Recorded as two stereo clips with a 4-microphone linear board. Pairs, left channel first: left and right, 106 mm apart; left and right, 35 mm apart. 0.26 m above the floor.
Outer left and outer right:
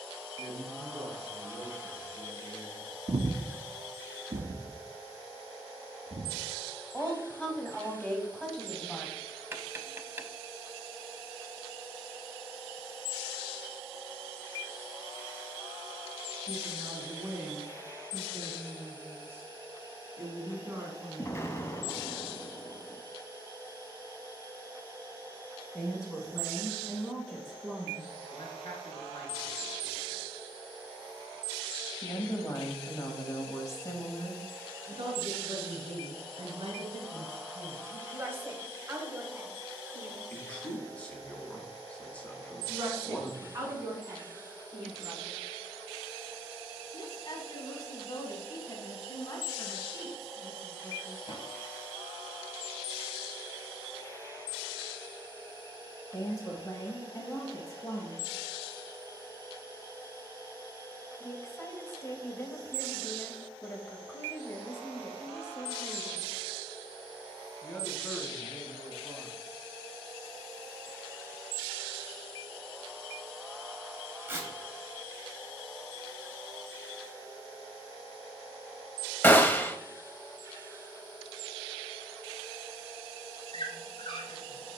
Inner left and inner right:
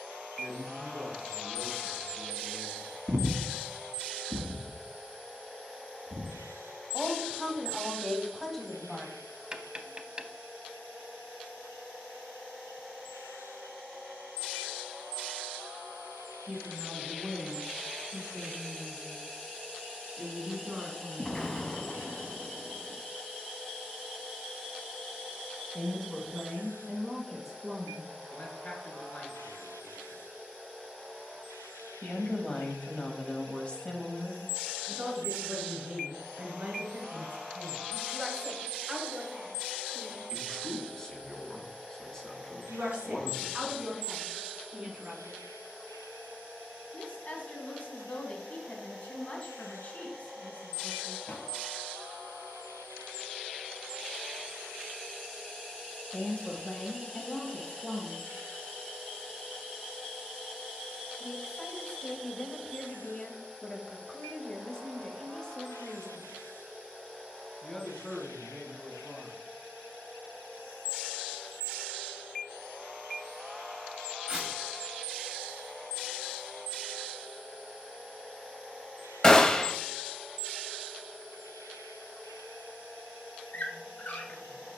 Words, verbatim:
All come in our game quantity bar. Keeping out of the way, he said it will be dark when it comes. Things were playing and rockets flying. What happened to life? The underlying phenomena were similar. It's all different behavior and my defense. You are sick. Out of your head. Intruders in your room, said Sandra. You are sick. Out of your head. He interrupted. Miss Esther looks as though the heat had been too much for her cheeks, Missus Brooklyn. Bands were playing and rockets flying. The excited Stanley then appeared again, would have concluded you're listening to any sort of music. The other version made it more fun.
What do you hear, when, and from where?
0.4 s a man speaking: 25° right (ahead or behind), 3 m; by 2.9 s 50° right (ahead or behind), 3.5 m
3.1 s breathing: 65° right (ahead or behind), 0.5 m
6.9 s a woman speaking: 10° left (ahead or behind), 1.7 m
9.5 s tapping: 25° right (ahead or behind), 0.5 m
16.4 s a woman speaking: 25° right (ahead or behind), 2 m
21.2 s an explosion: 25° left (ahead or behind), 0.6 m
25.7 s a woman speaking: centre (ahead or behind), 1.9 m
28.3 s a man speaking: 50° left (ahead or behind), 2.5 m
32.0 s a woman speaking: 30° left (ahead or behind), 1.2 m
34.9 s a woman speaking: 50° right (ahead or behind), 3 m
38.1 s a woman speaking: 25° right (ahead or behind), 1.4 m
40.3 s a man speaking: 15° left (ahead or behind), 1.9 m
42.7 s a woman speaking: 35° right (ahead or behind), 3 m
46.9 s a woman speaking: 40° left (ahead or behind), 1.6 m
51.3 s a drawer: 50° left (ahead or behind), 1.9 m
56.1 s a woman speaking: 30° left (ahead or behind), 1.1 m
61.2 s a woman speaking: 20° left (ahead or behind), 0.9 m
67.6 s a man speaking: 25° left (ahead or behind), 1.9 m
74.3 s tearing paper: 25° right (ahead or behind), 1.4 m
79.2 s a gunshot: 15° left (ahead or behind), 0.6 m
83.5 s a squeak: 55° left (ahead or behind), 1.3 m